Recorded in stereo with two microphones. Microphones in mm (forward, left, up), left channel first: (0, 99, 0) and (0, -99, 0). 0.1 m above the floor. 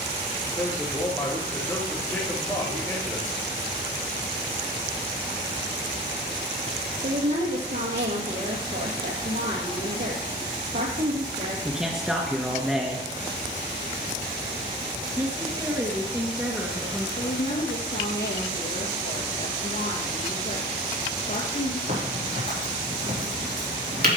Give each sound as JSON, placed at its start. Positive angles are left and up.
{"t": 0.6, "sound": "a man speaking", "side_deg": 15, "distance_m": 5.0}
{"t": 7.0, "sound": "a woman speaking", "side_deg": -60, "distance_m": 3.0}
{"t": 11.7, "sound": "a man speaking", "side_deg": -5, "distance_m": 1.8}
{"t": 15.2, "sound": "a woman speaking", "side_deg": -10, "distance_m": 1.7}
{"t": 17.2, "sound": "a woman speaking", "side_deg": 60, "distance_m": 2.5}
{"t": 21.9, "sound": "a crack", "side_deg": -50, "distance_m": 4.5}